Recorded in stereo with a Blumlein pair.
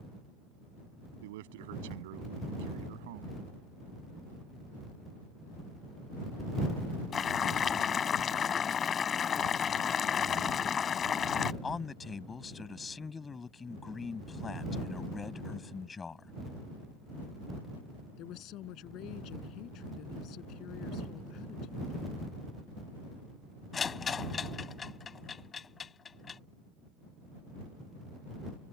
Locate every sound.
1.2 s a man speaking: 50° right
7.1 s boiling: 20° left
11.6 s a man speaking: 15° left
18.2 s a woman speaking: 35° left
23.7 s a rattle: 20° left